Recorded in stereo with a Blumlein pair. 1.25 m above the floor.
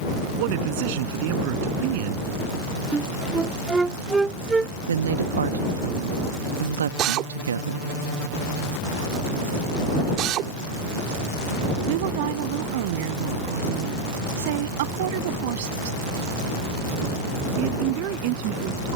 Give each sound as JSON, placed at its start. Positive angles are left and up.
{"t": 0.4, "sound": "a man speaking", "azimuth_deg": -50}
{"t": 2.9, "sound": "a flute", "azimuth_deg": -10}
{"t": 4.9, "sound": "a woman speaking", "azimuth_deg": -65}
{"t": 7.0, "sound": "a drill", "azimuth_deg": -35}
{"t": 11.9, "sound": "a woman speaking", "azimuth_deg": -55}
{"t": 17.6, "sound": "a woman speaking", "azimuth_deg": -45}